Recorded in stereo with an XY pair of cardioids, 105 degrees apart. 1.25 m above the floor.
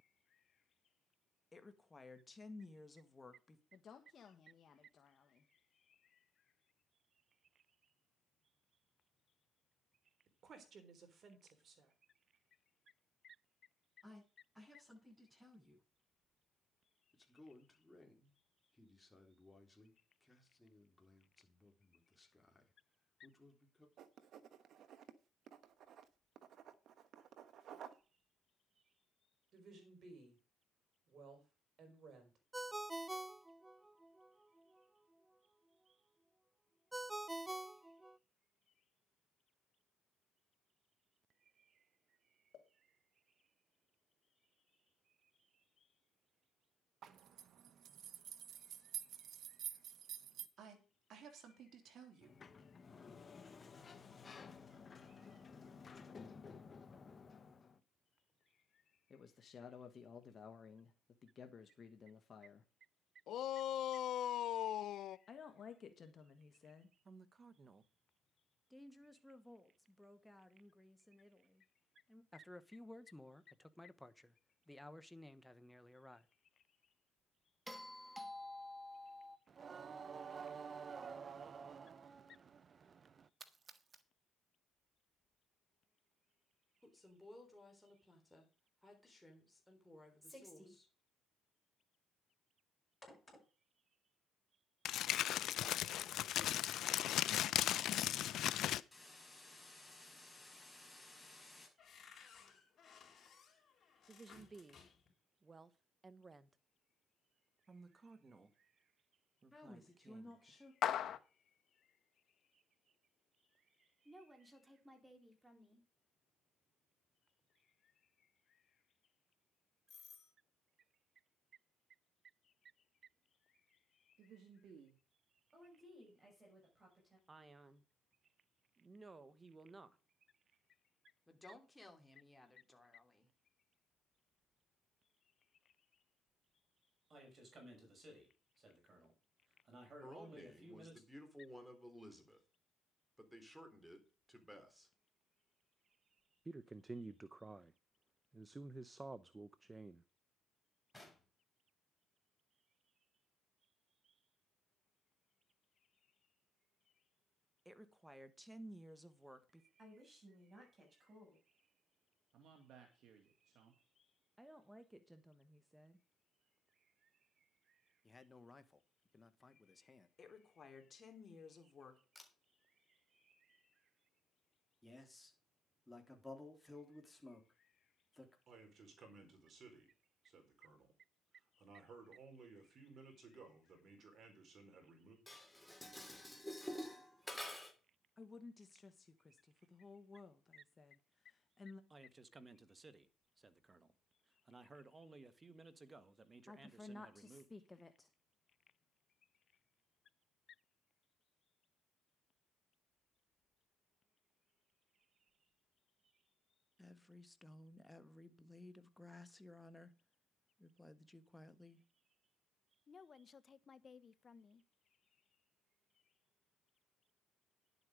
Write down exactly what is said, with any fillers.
It required ten years of work before... But don't kill him, he added dryly. The question is offensive, sir. I, I have something to tell you. It's going to rain, he decided wisely, casting a glance above him at the sky, which was becoming... Division B, Wealth and Rent. I, I have something to tell you. It was the shadow of the all-devouring that the Gebbers greeted in the fire. Oh! I don't like it, gentlemen, he said. From the Cardinal. Dangerous revolts broke out in Greece and Italy. And after a few words more, I took my departure, the hour she named having nearly arrived. Put some boiled rice on a platter, add the shrimps, and pour over the sixty. Sauce. Division B, Wealth and Rent. From the Cardinal. How is it you are not sure? No one shall take my baby from me. Division B. Oh, indeed, I said with a proper temper. Ion. No, he will not. But don't kill him, he added dryly. I have just come into the city, said the Colonel, and I heard Her only a few was minutes... the beautiful one of Elizabeth, but they shortened it to Bess. Peter continued to cry, and soon his sobs woke Jane. It required ten years of work before... I wish you may not catch cold. Come on back here, you chump. I don't like it, gentlemen, he said. He had no rifle. He could not fight with his hand. It required ten years of work. Yes, like a bubble filled with smoke. The... I have just come into the city, said the Colonel, and I heard only a few minutes ago that Major Anderson had removed... I wouldn't distress you, Crystal, for the whole world, I said. And I have just come into the city, said the Colonel, and I heard only a few minutes ago that Major Anderson had removed... I prefer not to speak of it. Every stone, every blade of grass, Your Honor, replied the Jew quietly. No one shall take my baby from me.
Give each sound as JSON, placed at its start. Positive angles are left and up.
{"t": 1.5, "sound": "a woman speaking", "azimuth_deg": 20, "distance_m": 1.8}
{"t": 3.7, "sound": "a woman speaking", "azimuth_deg": 45, "distance_m": 1.4}
{"t": 10.3, "sound": "a woman speaking", "azimuth_deg": -50, "distance_m": 3.5}
{"t": 14.0, "sound": "a woman speaking", "azimuth_deg": -10, "distance_m": 9.0}
{"t": 17.1, "sound": "a man speaking", "azimuth_deg": 10, "distance_m": 4.0}
{"t": 24.0, "sound": "writing", "azimuth_deg": -70, "distance_m": 1.0}
{"t": 29.5, "sound": "a woman speaking", "azimuth_deg": -55, "distance_m": 5.0}
{"t": 32.5, "sound": "a ringtone", "azimuth_deg": -15, "distance_m": 0.5}
{"t": 42.5, "sound": "a pop", "azimuth_deg": 60, "distance_m": 2.5}
{"t": 47.0, "sound": "a zipper", "azimuth_deg": -65, "distance_m": 1.1}
{"t": 50.6, "sound": "a woman speaking", "azimuth_deg": -65, "distance_m": 3.0}
{"t": 52.2, "sound": "a sliding door", "azimuth_deg": 35, "distance_m": 1.1}
{"t": 59.1, "sound": "a man speaking", "azimuth_deg": 40, "distance_m": 1.3}
{"t": 63.3, "sound": "a shout", "azimuth_deg": 65, "distance_m": 0.7}
{"t": 65.3, "sound": "a woman speaking", "azimuth_deg": 45, "distance_m": 1.6}
{"t": 67.0, "sound": "a woman speaking", "azimuth_deg": -35, "distance_m": 1.1}
{"t": 68.7, "sound": "a woman speaking", "azimuth_deg": 0, "distance_m": 2.0}
{"t": 72.3, "sound": "a man speaking", "azimuth_deg": 5, "distance_m": 1.1}
{"t": 77.7, "sound": "a doorbell", "azimuth_deg": -10, "distance_m": 1.6}
{"t": 79.5, "sound": "singing", "azimuth_deg": -45, "distance_m": 0.6}
{"t": 83.4, "sound": "a splash", "azimuth_deg": -40, "distance_m": 1.5}
{"t": 86.8, "sound": "a woman speaking", "azimuth_deg": 5, "distance_m": 3.5}
{"t": 90.2, "sound": "a woman speaking", "azimuth_deg": -10, "distance_m": 6.5}
{"t": 93.0, "sound": "a crack", "azimuth_deg": 10, "distance_m": 9.5}
{"t": 94.8, "sound": "crumpling", "azimuth_deg": 70, "distance_m": 0.6}
{"t": 98.9, "sound": "a hiss", "azimuth_deg": 5, "distance_m": 9.0}
{"t": 101.8, "sound": "a cupboard door", "azimuth_deg": 45, "distance_m": 4.0}
{"t": 104.1, "sound": "a woman speaking", "azimuth_deg": -25, "distance_m": 1.0}
{"t": 107.7, "sound": "a woman speaking", "azimuth_deg": -30, "distance_m": 2.0}
{"t": 109.5, "sound": "a woman speaking", "azimuth_deg": 5, "distance_m": 2.0}
{"t": 110.8, "sound": "a clap", "azimuth_deg": 60, "distance_m": 0.9}
{"t": 114.0, "sound": "a woman speaking", "azimuth_deg": -10, "distance_m": 3.5}
{"t": 119.9, "sound": "a doorbell", "azimuth_deg": 40, "distance_m": 4.5}
{"t": 124.2, "sound": "a woman speaking", "azimuth_deg": -65, "distance_m": 2.0}
{"t": 125.5, "sound": "a woman speaking", "azimuth_deg": -25, "distance_m": 7.5}
{"t": 127.3, "sound": "a man speaking", "azimuth_deg": -25, "distance_m": 1.5}
{"t": 131.3, "sound": "a woman speaking", "azimuth_deg": 10, "distance_m": 3.0}
{"t": 137.1, "sound": "a man speaking", "azimuth_deg": -40, "distance_m": 6.0}
{"t": 140.0, "sound": "a man speaking", "azimuth_deg": -5, "distance_m": 4.0}
{"t": 146.4, "sound": "a man speaking", "azimuth_deg": -20, "distance_m": 0.6}
{"t": 150.9, "sound": "knocking", "azimuth_deg": 5, "distance_m": 6.0}
{"t": 157.7, "sound": "a woman speaking", "azimuth_deg": -10, "distance_m": 1.6}
{"t": 159.8, "sound": "a woman speaking", "azimuth_deg": -30, "distance_m": 7.0}
{"t": 162.3, "sound": "a man speaking", "azimuth_deg": -70, "distance_m": 2.5}
{"t": 164.4, "sound": "a woman speaking", "azimuth_deg": -10, "distance_m": 1.1}
{"t": 168.0, "sound": "a man speaking", "azimuth_deg": 20, "distance_m": 1.4}
{"t": 170.2, "sound": "a woman speaking", "azimuth_deg": 35, "distance_m": 3.5}
{"t": 172.2, "sound": "a camera shutter", "azimuth_deg": 5, "distance_m": 3.5}
{"t": 174.8, "sound": "a man speaking", "azimuth_deg": 5, "distance_m": 3.5}
{"t": 178.5, "sound": "a man speaking", "azimuth_deg": -50, "distance_m": 4.5}
{"t": 185.3, "sound": "dishes clattering", "azimuth_deg": 0, "distance_m": 2.5}
{"t": 188.2, "sound": "a woman speaking", "azimuth_deg": 25, "distance_m": 1.3}
{"t": 191.9, "sound": "a man speaking", "azimuth_deg": -25, "distance_m": 1.3}
{"t": 196.5, "sound": "a woman speaking", "azimuth_deg": 15, "distance_m": 1.1}
{"t": 206.8, "sound": "a woman speaking", "azimuth_deg": 5, "distance_m": 1.4}
{"t": 212.9, "sound": "a woman speaking", "azimuth_deg": 35, "distance_m": 1.0}